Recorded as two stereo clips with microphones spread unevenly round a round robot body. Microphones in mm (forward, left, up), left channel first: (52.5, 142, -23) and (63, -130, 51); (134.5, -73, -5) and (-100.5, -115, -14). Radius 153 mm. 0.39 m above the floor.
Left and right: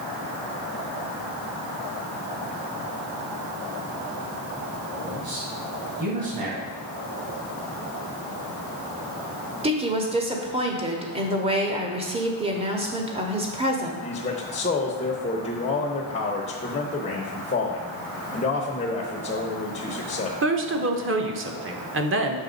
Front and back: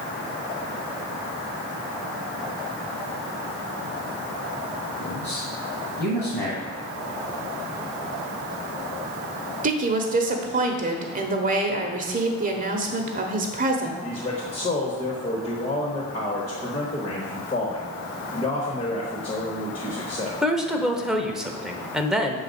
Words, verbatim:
You must know. Dickie was disappointed in the way I received the announcement of his presence. These wretched souls therefore do all in their power to prevent the rain from falling, and often their efforts are only too successful. First I will tell you something, and then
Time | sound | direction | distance
5.0 | a man speaking | 70° right | 2.5 m
9.6 | a woman speaking | 170° right | 1.0 m
14.0 | a man speaking | 70° left | 1.0 m
20.4 | a woman speaking | 90° right | 0.9 m